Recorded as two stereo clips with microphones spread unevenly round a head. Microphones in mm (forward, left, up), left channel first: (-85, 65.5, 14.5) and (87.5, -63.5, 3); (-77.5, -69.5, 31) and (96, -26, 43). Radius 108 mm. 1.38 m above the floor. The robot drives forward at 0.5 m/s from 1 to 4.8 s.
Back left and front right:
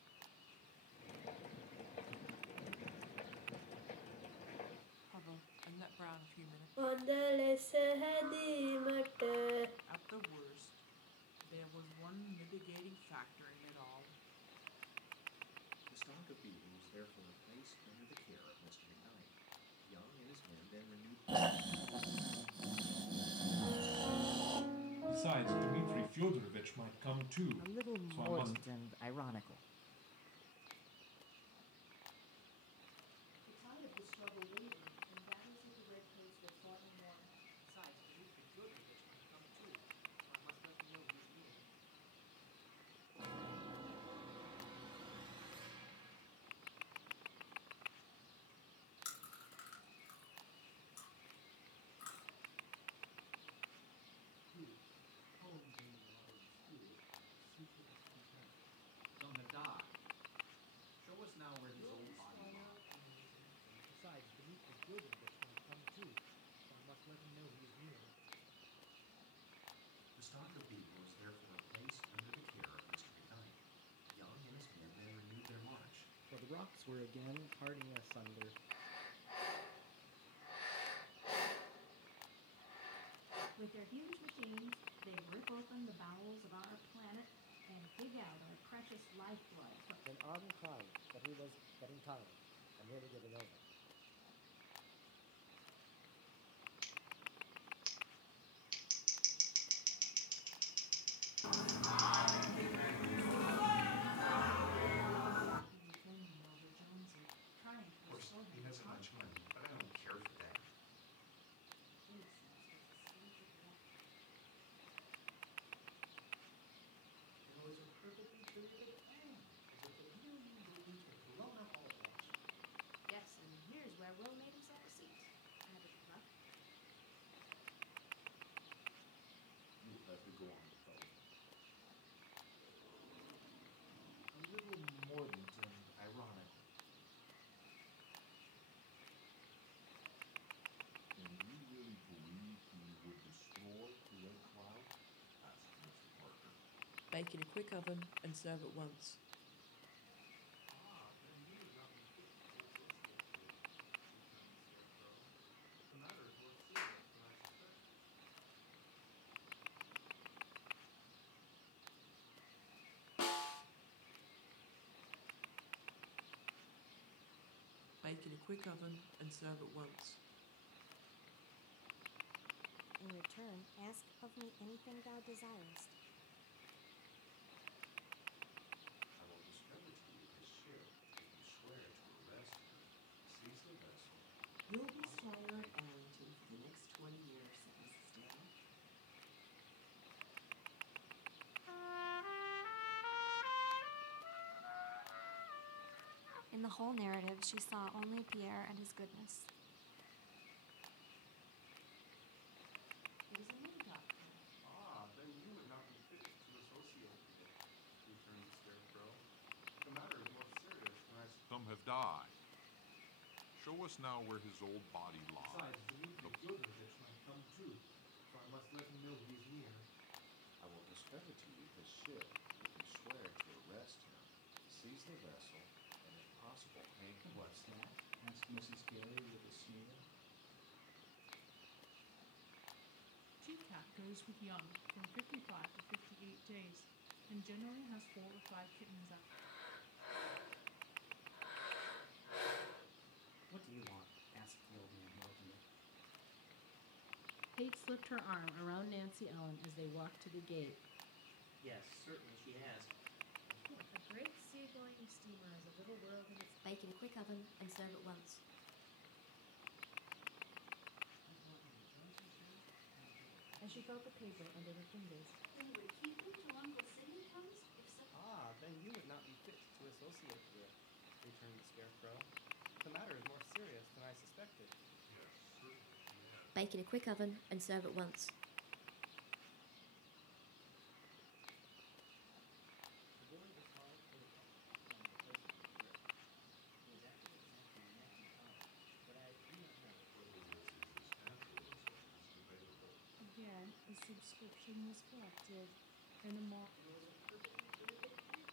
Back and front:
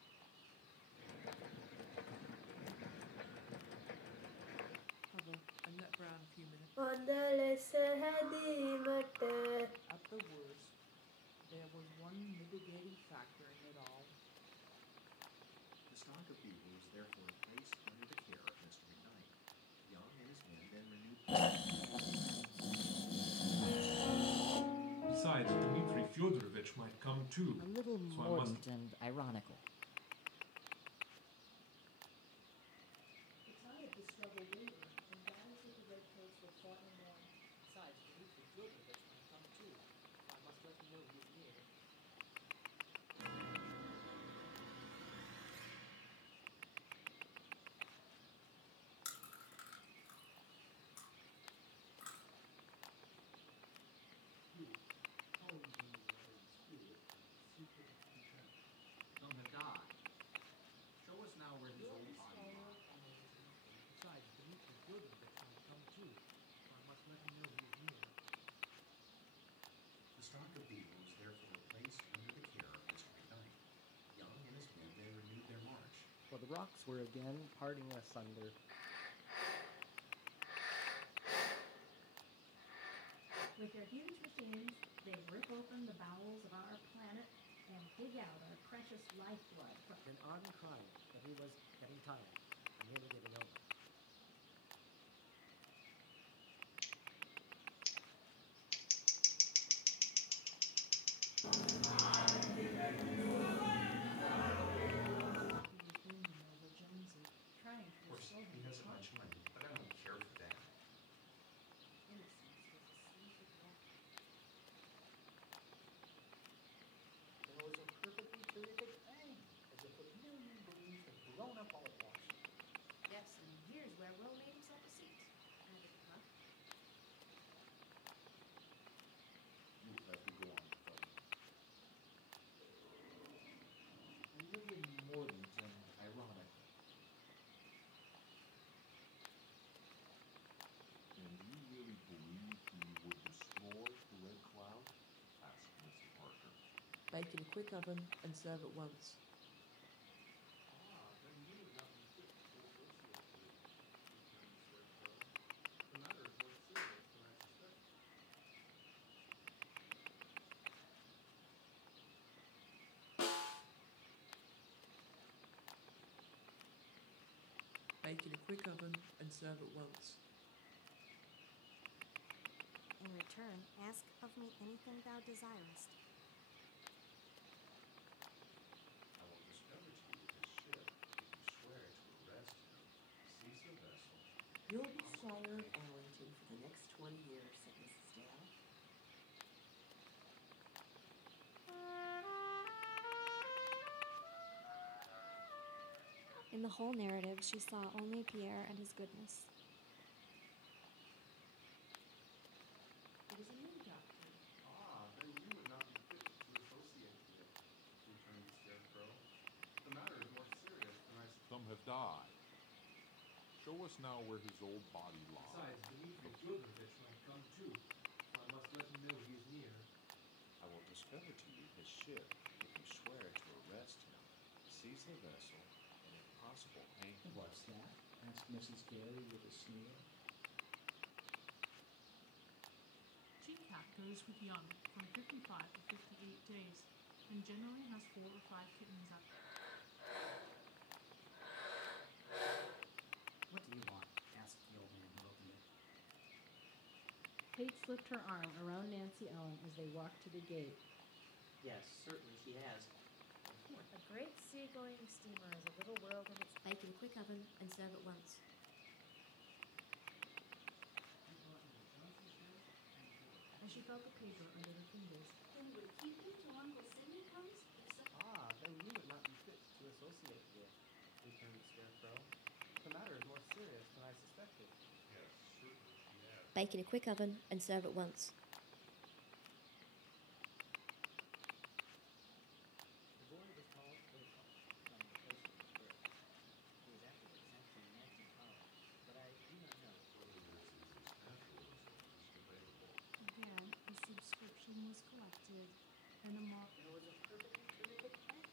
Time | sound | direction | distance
5.1 | a woman speaking | 150° left | 0.9 m
6.8 | singing | 10° right | 1.2 m
9.9 | a woman speaking | 120° left | 1.1 m
15.9 | a man speaking | 170° right | 3 m
21.3 | snoring | 105° right | 1.1 m
23.6 | a piano | 110° right | 0.8 m
25.1 | a man speaking | 20° left | 2 m
27.6 | a man speaking | 140° right | 0.5 m
33.5 | a woman speaking | 140° left | 3 m
37.6 | a man speaking | 50° right | 2.5 m
43.1 | a chime | 30° left | 1.4 m
49.0 | chewing | 170° left | 4 m
54.5 | a man speaking | 140° left | 7 m
59.2 | a man speaking | straight ahead | 1.8 m
61.8 | a woman speaking | 155° left | 8 m
63.9 | a man speaking | 15° left | 0.8 m
70.2 | a man speaking | 10° right | 3.5 m
76.3 | a man speaking | 90° right | 0.6 m
78.7 | breathing | 150° right | 2.5 m
83.6 | a woman speaking | 5° right | 1.7 m
90.0 | a man speaking | 30° left | 0.9 m
96.8 | scissors | 105° right | 2.5 m
101.4 | singing | 130° left | 1.4 m
105.7 | a woman speaking | 35° right | 2.5 m
108.1 | a man speaking | 160° left | 6 m
112.1 | a woman speaking | 100° right | 2.5 m
117.5 | a man speaking | 65° right | 4 m
123.1 | a woman speaking | straight behind | 1.9 m
129.8 | a man speaking | 175° left | 3.5 m
132.6 | breathing | 140° left | 6.5 m
134.3 | a man speaking | 135° left | 3.5 m
141.2 | a man speaking | 95° right | 1.8 m
147.1 | a woman speaking | 85° left | 0.8 m
150.7 | a man speaking | 130° left | 4 m
156.8 | a clap | 155° left | 1.1 m
163.2 | a snare drum | 165° left | 2 m
168.0 | a woman speaking | 15° right | 1.1 m
173.0 | a woman speaking | 155° right | 0.6 m
179.2 | a man speaking | 155° left | 7 m
184.7 | a woman speaking | 65° right | 2 m
191.7 | a trumpet | 120° left | 0.9 m
196.5 | a woman speaking | 40° right | 0.5 m
203.3 | a woman speaking | 30° right | 1.9 m
204.6 | a man speaking | 165° left | 4.5 m
211.5 | a man speaking | 130° left | 0.6 m
215.4 | a man speaking | 165° left | 3.5 m
220.6 | a man speaking | 110° right | 1.9 m
227.2 | a man speaking | 50° right | 2.5 m
233.4 | a woman speaking | 15° left | 1.5 m
239.3 | breathing | 160° left | 6 m
243.5 | a man speaking | 160° right | 1.8 m
247.6 | a woman speaking | 105° left | 0.6 m
251.6 | a man speaking | 55° right | 3.5 m
253.9 | a woman speaking | 90° right | 1.3 m
256.6 | a woman speaking | 170° left | 1.1 m
261.2 | a man speaking | 160° left | 8 m
263.6 | a woman speaking | 30° left | 0.9 m
265.5 | a woman speaking | 160° left | 5 m
268.1 | a man speaking | 85° left | 1.3 m
275.1 | a man speaking | 30° right | 4 m
276.6 | a woman speaking | 25° right | 0.5 m
283.2 | a man speaking | 90° right | 2.5 m
290.1 | a man speaking | 160° left | 5.5 m
293.2 | a woman speaking | 20° left | 1.1 m
296.8 | a man speaking | 65° right | 4 m